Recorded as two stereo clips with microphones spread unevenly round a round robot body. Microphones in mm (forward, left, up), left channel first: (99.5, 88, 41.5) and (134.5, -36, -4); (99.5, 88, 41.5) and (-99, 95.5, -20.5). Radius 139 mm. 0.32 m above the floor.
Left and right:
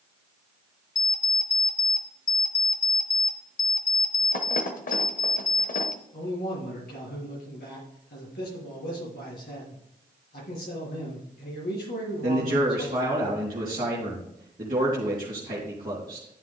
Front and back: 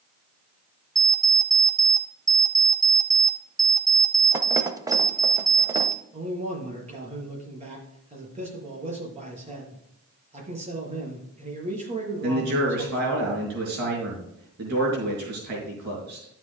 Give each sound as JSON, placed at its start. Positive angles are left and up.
{"t": 0.9, "sound": "an alarm clock", "azimuth_deg": 130, "distance_m": 0.9}
{"t": 6.1, "sound": "a man speaking", "azimuth_deg": 120, "distance_m": 5.5}
{"t": 12.2, "sound": "a man speaking", "azimuth_deg": -140, "distance_m": 4.0}